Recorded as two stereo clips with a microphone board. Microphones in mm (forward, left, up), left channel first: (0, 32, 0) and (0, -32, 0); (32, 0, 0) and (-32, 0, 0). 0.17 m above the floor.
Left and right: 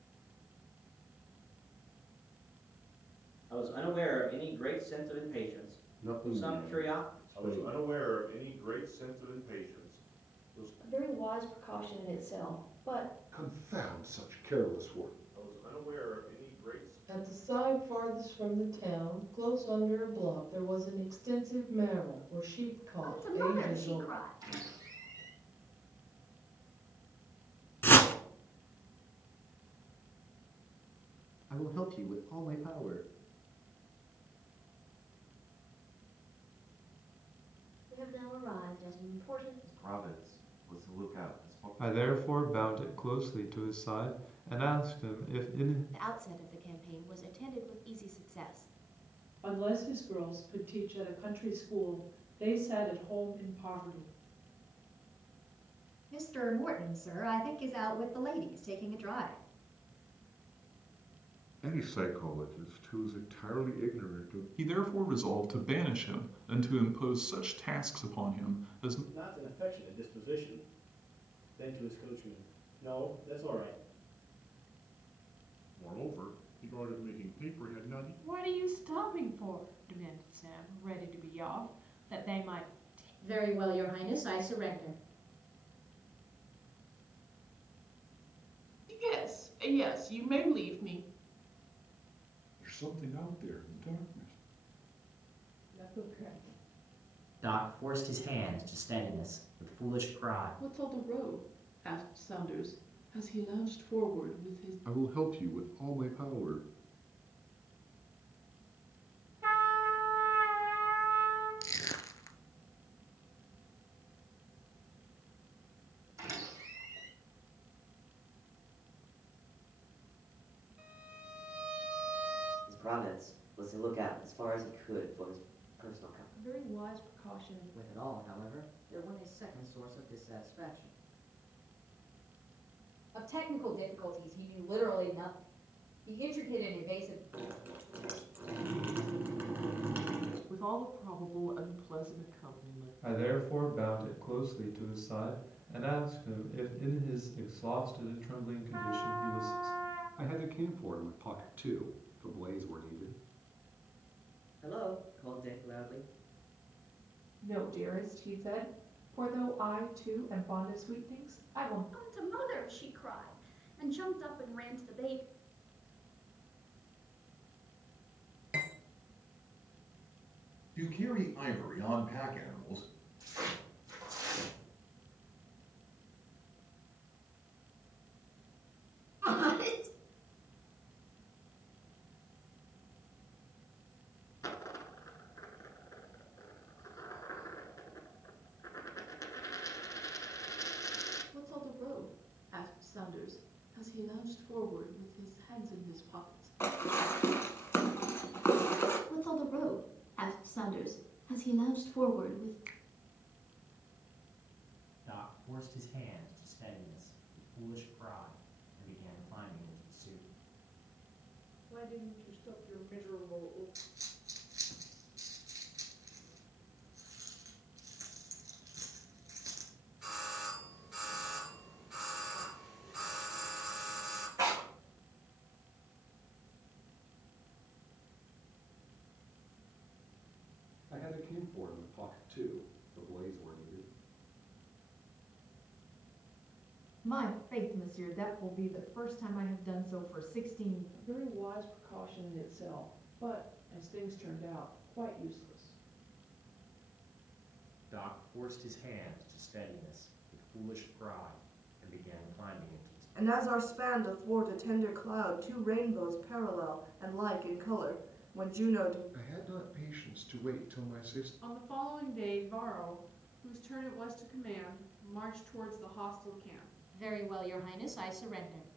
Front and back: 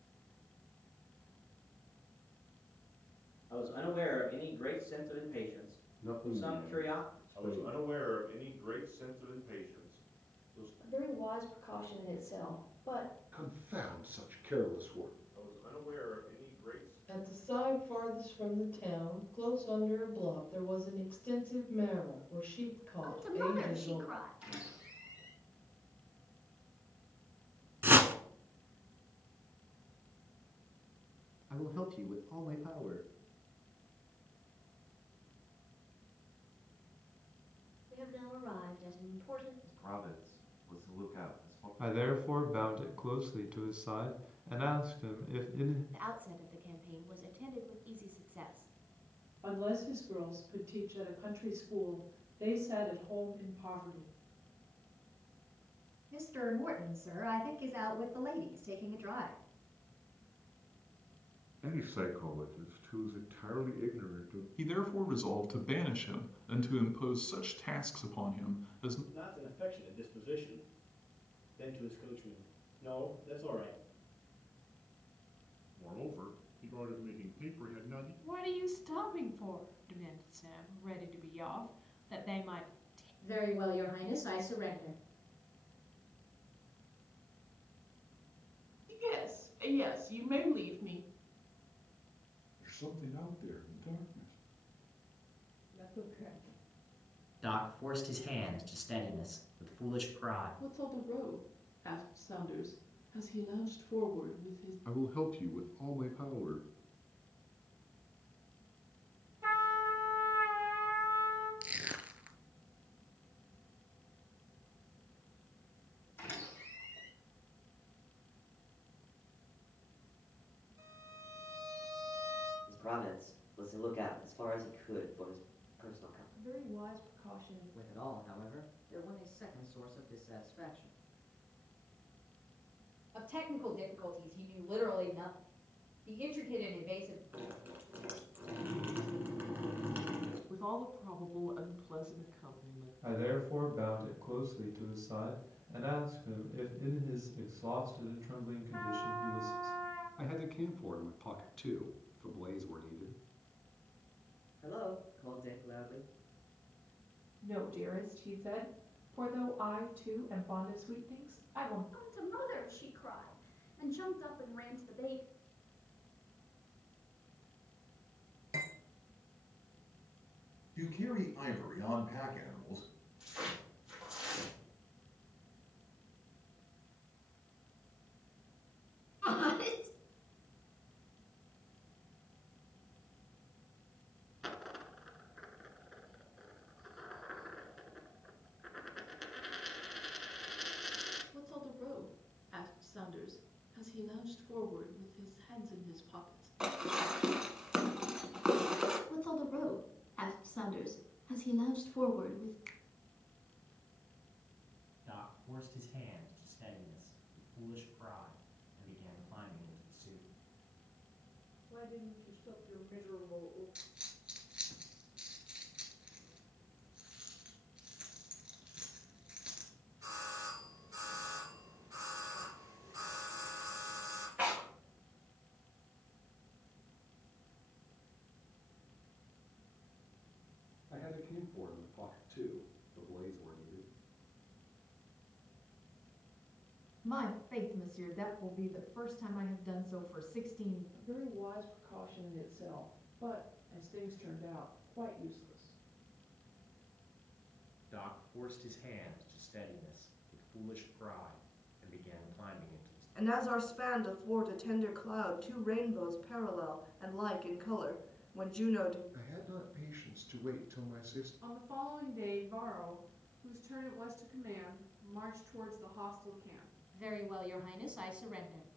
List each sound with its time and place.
3.5 s a man speaking: 15° left, 2 m
6.0 s a man speaking: 50° right, 5 m
7.3 s a man speaking: 125° right, 4.5 m
10.8 s a woman speaking: 20° left, 3 m
13.3 s a man speaking: 125° right, 2 m
15.3 s a man speaking: 45° right, 4.5 m
17.1 s a woman speaking: 65° right, 4.5 m
23.0 s a woman speaking: 105° left, 1.7 m
24.4 s a squeak: 110° right, 3.5 m
27.8 s a whoosh: 135° left, 0.5 m
31.5 s a man speaking: 130° left, 1.3 m
37.9 s a woman speaking: 110° right, 4 m
39.6 s a man speaking: 50° right, 5 m
41.8 s a man speaking: 140° left, 1.1 m
45.9 s a woman speaking: 160° left, 1.1 m
49.4 s a woman speaking: 140° right, 3 m
56.1 s a woman speaking: 175° left, 2 m
61.6 s a man speaking: 170° left, 1.2 m
64.6 s a man speaking: 40° right, 1.0 m
69.1 s a man speaking: 65° right, 4 m
75.8 s a man speaking: 130° left, 1.2 m
78.2 s a woman speaking: 85° right, 1.0 m
83.2 s a woman speaking: 25° right, 2 m
88.9 s a woman speaking: 175° right, 1.6 m
92.6 s a man speaking: 15° left, 2.5 m
95.7 s a crack: 55° right, 4 m
97.4 s a man speaking: 90° right, 2.5 m
100.6 s a woman speaking: 15° left, 2.5 m
104.8 s a man speaking: 45° right, 1.1 m
109.4 s a trumpet: 135° right, 2.5 m
111.6 s crushing: 115° left, 0.5 m
116.2 s a squeak: 55° right, 4 m
120.8 s a violin: 155° right, 1.2 m
122.7 s a man speaking: 55° right, 4.5 m
126.3 s a woman speaking: 170° left, 2.5 m
127.7 s a man speaking: 70° right, 3 m
133.1 s a woman speaking: 115° right, 3 m
137.3 s dripping: 135° right, 1.6 m
140.5 s a woman speaking: 130° right, 1.1 m
143.0 s a man speaking: 165° right, 3 m
148.7 s a trumpet: 65° right, 4.5 m
150.2 s a man speaking: 80° right, 1.5 m
154.6 s a man speaking: 25° left, 2.5 m
157.4 s a woman speaking: 125° right, 4 m
161.9 s a woman speaking: straight ahead, 2 m
168.5 s cutlery clinking: 155° right, 1.8 m
170.8 s a man speaking: 30° left, 3 m
173.2 s tearing paper: 105° right, 3.5 m
179.2 s laughter: 55° right, 1.5 m
184.4 s a dropped coin: 90° left, 0.8 m
191.3 s a woman speaking: 100° right, 2.5 m
196.6 s dishes clattering: 105° left, 0.9 m
199.1 s a woman speaking: 55° left, 1.9 m
202.7 s a finger snap: 75° right, 1.0 m
205.1 s a man speaking: 120° right, 5 m
211.7 s a woman speaking: 20° left, 2.5 m
213.8 s a dropped coin: 105° right, 1.4 m
220.0 s a doorbell: 170° right, 3 m
224.4 s tearing paper: 115° right, 3.5 m
230.9 s a man speaking: 40° right, 3 m
237.0 s a woman speaking: 60° left, 1.6 m
240.9 s a woman speaking: 130° right, 2.5 m
247.9 s a man speaking: 60° right, 2.0 m
253.2 s a woman speaking: 75° right, 1.5 m
259.1 s a man speaking: 150° right, 2 m
261.4 s a woman speaking: 165° left, 2 m
266.9 s a woman speaking: 175° right, 1.2 m